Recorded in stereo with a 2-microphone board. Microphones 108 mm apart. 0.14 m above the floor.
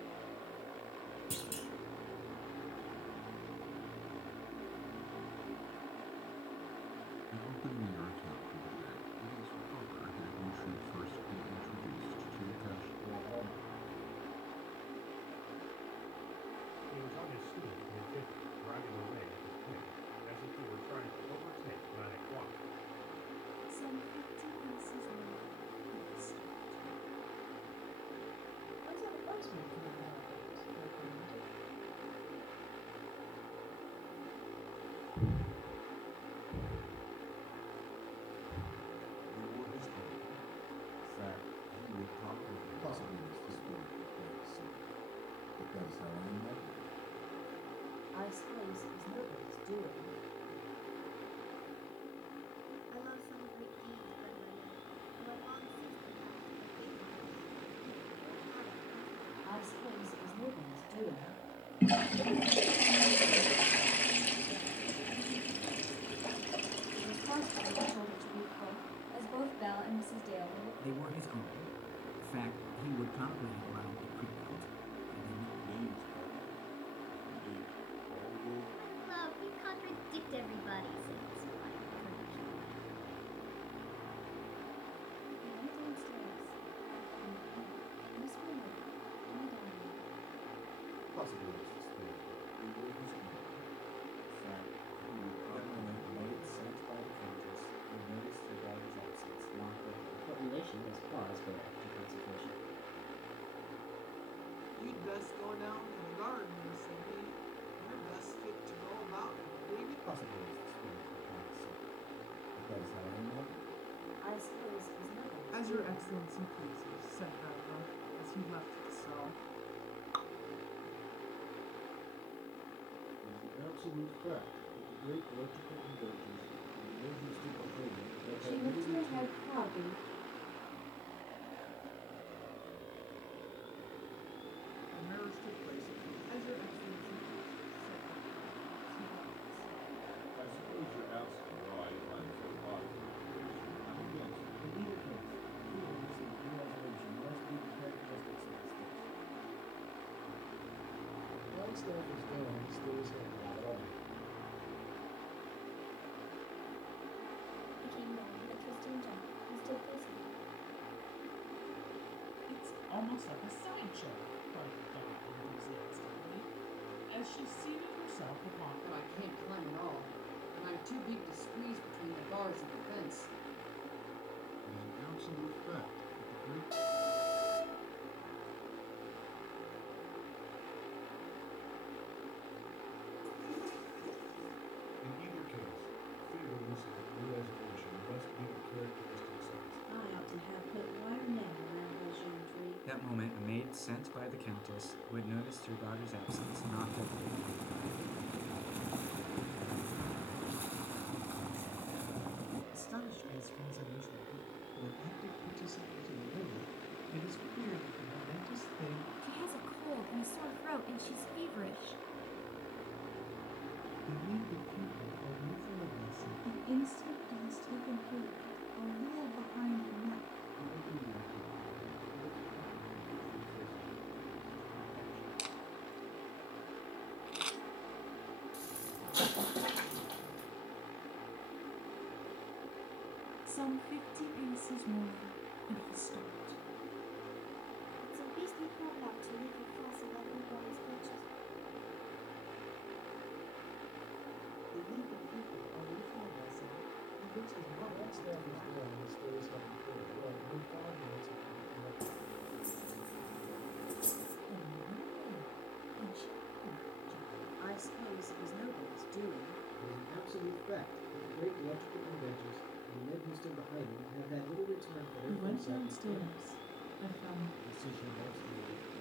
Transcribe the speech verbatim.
In opening your account for the day, it is proper that you should first be introduced to your cash wallet. He was on his sneak in a jiffy, driving away at his pace, as if he were trying to overtake nine o'clock. Some fifty paces away, he stopped. I saw the postman come out of the house, he commented. Possibly it's the spirit of the place, but that's how I met it. I suppose it was nobody's doing. I love some great deeds by my name, and my long sister has a big house. I suppose it was nobody's doing. It was possible he told it to Ruthful, as both Belle and Missus Dale were. They were his own. In fact, he would probably allow the creep out. Names Love, you contradict everybody, said Miss Wyatt. He went downstairs. Miss Willard, in the dining room. Possibly it's the spirit. They were his own. In fact, he would probably made sense by the countess and noticed her daughter's absence, not that the population has paused for extra concentration. You'd best go down in the garden, Miss Amy. You're best fit to go about it, baby. Possibly it's the spirit of the council. But that is how I know. I suppose it was nothing. As your excellency pleases, said Valva, as he left the cell. It is an absolute fact that the great electrical inventions and the emergency containment that have she lifted her head proudly. The marriage took place as your excellency said. I suppose you're asking why I'm so hot for information. I'm against it. In either case, feelings and imagination must be the characteristics of the station. Flagstaff is down, still is not at all. He came down with Tristan John, who stood facing him. It's almost like a sideshow, cried Dot enthusiastically, as she seated herself upon her. I can't climb at all, and I'm too big to squeeze between the bars of the fence. It is an absolute fact that the great... In either case, feelings and imagination must be the characteristics of it. I ought to have put wire net around the Jean tree. That moment, a maid sent by the Countess, who had noticed her daughter's absence, knocked at the door. Astonished by his friend's unusual group, who were active participants in the river, it is clear that the momentous thing... She has a cold and a sore throat, and she's feverish. The need the people are rueful of us. The instant it has taken hold, a rule behind her neck. Some fifty paces more, and he stopped. It's a beastly problem to leave a fossil on everybody's pictures. The need the people are rueful of us, and which is not that staff is down, the stories have been clear. Well, no five minutes of collecting. I suppose it was nobody's doing. It is an absolute fact that the great electrical inventors and the men who stood behind them have had little return for their... He went downstairs and found... Decision most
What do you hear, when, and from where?
1.3 s a clunk: centre (ahead or behind), 3 m
7.3 s a man speaking: centre (ahead or behind), 1.2 m
13.0 s a man speaking: 35° right (ahead or behind), 5.5 m
16.9 s a man speaking: 20° right (ahead or behind), 5 m
23.7 s a woman speaking: 20° right (ahead or behind), 1.4 m
28.9 s a woman speaking: 45° right (ahead or behind), 4 m
35.2 s breathing: 35° left (ahead or behind), 1.6 m
39.3 s a man speaking: 35° right (ahead or behind), 5 m
42.8 s a man speaking: 35° right (ahead or behind), 6 m
48.1 s a woman speaking: 15° right (ahead or behind), 6 m
52.9 s a woman speaking: 40° right (ahead or behind), 1.4 m
59.5 s a woman speaking: 5° left (ahead or behind), 3 m
61.8 s a toilet flushing: 15° left (ahead or behind), 0.6 m
66.9 s a woman speaking: 5° right (ahead or behind), 4.5 m
70.8 s a man speaking: 20° right (ahead or behind), 1.3 m
75.6 s a man speaking: 5° right (ahead or behind), 3.5 m
78.7 s a woman speaking: 10° left (ahead or behind), 1.7 m
85.4 s a woman speaking: 40° right (ahead or behind), 3.5 m
91.2 s a man speaking: 15° right (ahead or behind), 5 m
92.6 s a man speaking: 15° right (ahead or behind), 3.5 m
95.5 s a man speaking: 20° right (ahead or behind), 4 m
100.3 s a man speaking: 10° left (ahead or behind), 1.8 m
104.8 s a woman speaking: 5° right (ahead or behind), 1.5 m
110.0 s a man speaking: 25° right (ahead or behind), 5.5 m
114.2 s a woman speaking: 20° right (ahead or behind), 5 m
115.5 s a woman speaking: 30° left (ahead or behind), 1.2 m
120.1 s dripping: 20° right (ahead or behind), 0.5 m
123.2 s a man speaking: 10° right (ahead or behind), 4.5 m
128.4 s a woman speaking: centre (ahead or behind), 3 m
135.0 s a man speaking: 35° left (ahead or behind), 1.3 m
136.3 s a woman speaking: 35° left (ahead or behind), 1.7 m
140.3 s a man speaking: 15° right (ahead or behind), 4 m
144.6 s a man speaking: 20° right (ahead or behind), 4 m
151.5 s a man speaking: 45° right (ahead or behind), 3.5 m
153.3 s a man speaking: 20° left (ahead or behind), 3.5 m
157.8 s a woman speaking: 35° left (ahead or behind), 3.5 m
162.5 s a woman speaking: 50° left (ahead or behind), 2.5 m
168.8 s a woman speaking: 35° right (ahead or behind), 2 m
174.7 s a man speaking: 5° right (ahead or behind), 1.1 m
176.7 s an alarm: 35° right (ahead or behind), 6 m
183.2 s a toilet flushing: 25° right (ahead or behind), 6 m
185.0 s a man speaking: 5° right (ahead or behind), 3.5 m
189.9 s a woman speaking: 45° right (ahead or behind), 2.5 m
192.9 s a man speaking: centre (ahead or behind), 1.6 m
196.3 s boiling: 20° right (ahead or behind), 0.7 m
202.7 s a man speaking: 20° right (ahead or behind), 1.1 m
204.8 s a man speaking: 10° left (ahead or behind), 3.5 m
209.2 s a woman speaking: 15° left (ahead or behind), 1.3 m
214.1 s a man speaking: 25° right (ahead or behind), 1.7 m
216.4 s a woman speaking: 30° right (ahead or behind), 1.4 m
220.6 s a man speaking: 35° right (ahead or behind), 5.5 m
225.4 s a camera shutter: 10° right (ahead or behind), 0.9 m
228.5 s an explosion: 35° right (ahead or behind), 3.5 m
233.5 s a woman speaking: 20° right (ahead or behind), 1.1 m
238.0 s a woman speaking: 10° right (ahead or behind), 4 m
244.7 s a man speaking: 35° right (ahead or behind), 5.5 m
247.9 s a man speaking: 40° right (ahead or behind), 4 m
252.0 s keys jangling: 45° left (ahead or behind), 2.5 m
254.5 s a woman speaking: 55° right (ahead or behind), 2 m
257.6 s a woman speaking: 30° left (ahead or behind), 1.6 m
259.8 s a man speaking: 15° left (ahead or behind), 2 m
265.3 s a woman speaking: 40° right (ahead or behind), 2 m
267.6 s a man speaking: 40° left (ahead or behind), 3 m